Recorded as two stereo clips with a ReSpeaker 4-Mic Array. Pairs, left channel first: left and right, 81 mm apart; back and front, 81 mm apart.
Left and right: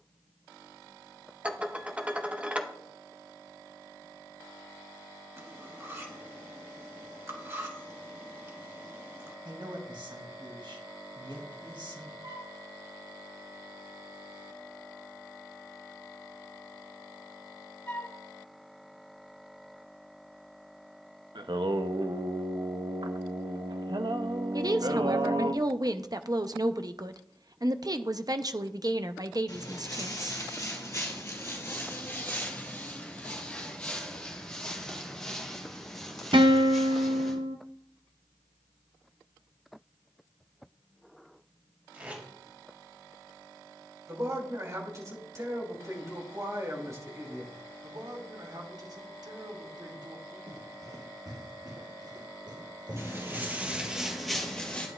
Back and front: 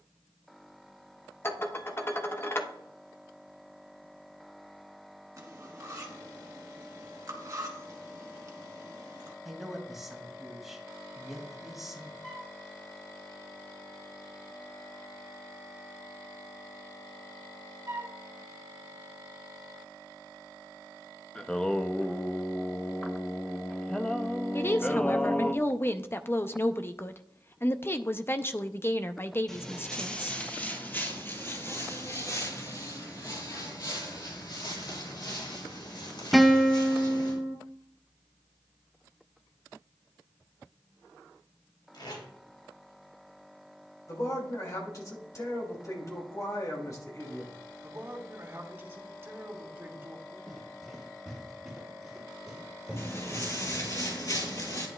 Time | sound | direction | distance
1.4 | dishes clattering | 155° right | 0.7 m
5.4 | cutlery clinking | 40° right | 1.4 m
9.4 | a man speaking | 85° right | 2.5 m
12.2 | a flute | 100° right | 6 m
17.9 | a flute | 50° left | 1.6 m
21.4 | singing | 100° right | 0.5 m
24.5 | a woman speaking | 120° right | 0.6 m
29.5 | footsteps | 100° left | 2 m
36.3 | a guitar | 90° right | 0.6 m
41.9 | tape being pulled | 160° right | 3 m
44.1 | a man speaking | 135° right | 3 m
47.8 | a man speaking | 60° right | 2.5 m
50.5 | running footsteps | 90° right | 3 m
53.0 | footsteps | 135° right | 2.5 m